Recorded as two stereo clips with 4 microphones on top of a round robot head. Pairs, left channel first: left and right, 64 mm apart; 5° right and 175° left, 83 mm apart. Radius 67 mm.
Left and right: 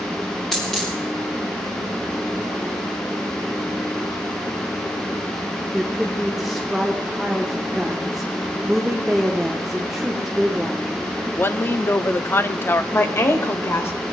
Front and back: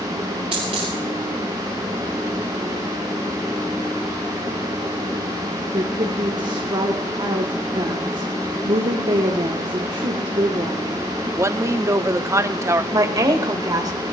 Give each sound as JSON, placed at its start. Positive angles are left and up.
{"t": 0.5, "sound": "a dropped coin", "azimuth_deg": 175, "distance_m": 5.5}
{"t": 5.7, "sound": "a woman speaking", "azimuth_deg": -175, "distance_m": 1.4}
{"t": 11.4, "sound": "a woman speaking", "azimuth_deg": 135, "distance_m": 0.9}
{"t": 12.9, "sound": "a woman speaking", "azimuth_deg": 135, "distance_m": 2.5}